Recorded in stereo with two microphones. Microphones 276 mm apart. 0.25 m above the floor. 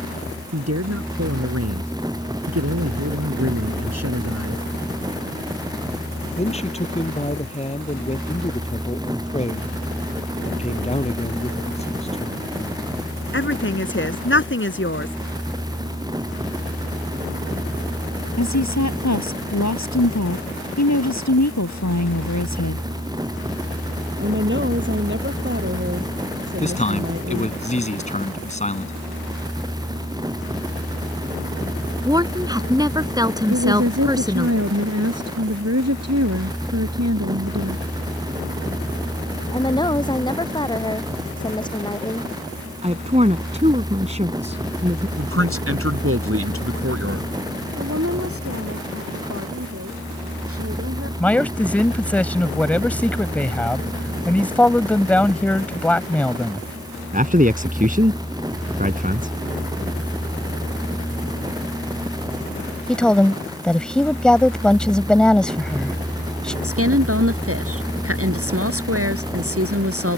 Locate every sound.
0.5 s a man speaking: 65° right (ahead or behind)
6.4 s a man speaking: 25° left (ahead or behind)
13.3 s a woman speaking: 45° left (ahead or behind)
18.4 s a woman speaking: 75° left (ahead or behind)
24.2 s a woman speaking: 45° right (ahead or behind)
26.6 s a man speaking: 25° left (ahead or behind)
32.0 s a woman speaking: 15° right (ahead or behind)
33.5 s a woman speaking: 65° right (ahead or behind)
39.5 s a woman speaking: 15° left (ahead or behind)
42.8 s a woman speaking: 25° right (ahead or behind)
45.2 s a man speaking: 55° right (ahead or behind)
47.8 s a woman speaking: 55° right (ahead or behind)
51.2 s a man speaking: 5° left (ahead or behind)
57.1 s a man speaking: 30° right (ahead or behind)
62.9 s a woman speaking: 5° left (ahead or behind)
66.6 s a woman speaking: 55° right (ahead or behind)